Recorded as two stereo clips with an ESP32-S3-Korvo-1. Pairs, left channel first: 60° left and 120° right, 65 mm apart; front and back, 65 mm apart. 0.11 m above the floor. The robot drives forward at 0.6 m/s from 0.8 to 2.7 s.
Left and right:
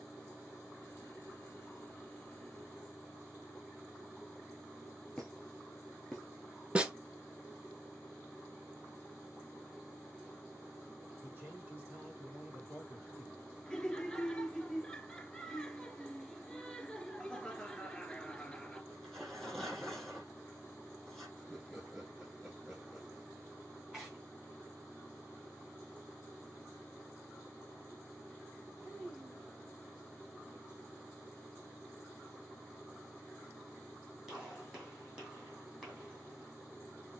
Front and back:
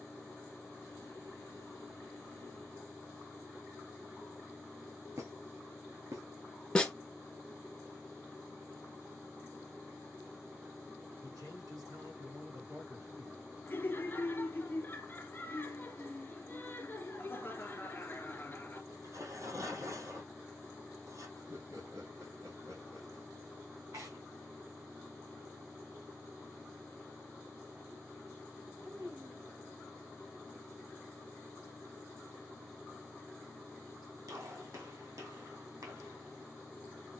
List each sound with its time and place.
5.2 s a squeak: 145° left, 2.5 m
6.8 s a snare drum: 65° right, 0.6 m
11.2 s a man speaking: 170° left, 4.5 m
13.7 s laughter: 10° right, 1.5 m
18.9 s tearing paper: 150° left, 4.5 m
21.4 s laughter: 155° left, 4.5 m
23.9 s tearing paper: 160° left, 3 m
28.8 s a child speaking: straight behind, 2.5 m
34.3 s a gunshot: 160° left, 2.5 m